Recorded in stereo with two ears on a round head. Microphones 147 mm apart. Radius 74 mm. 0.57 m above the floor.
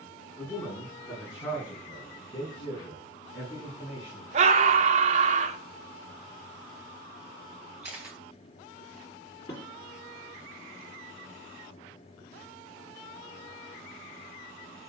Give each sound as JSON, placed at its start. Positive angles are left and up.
{"t": 0.4, "sound": "a man speaking", "side_deg": 15, "distance_m": 7.0}
{"t": 4.3, "sound": "a scream", "side_deg": -45, "distance_m": 1.1}
{"t": 7.8, "sound": "a camera shutter", "side_deg": -5, "distance_m": 3.0}
{"t": 9.5, "sound": "dishes clattering", "side_deg": 20, "distance_m": 7.5}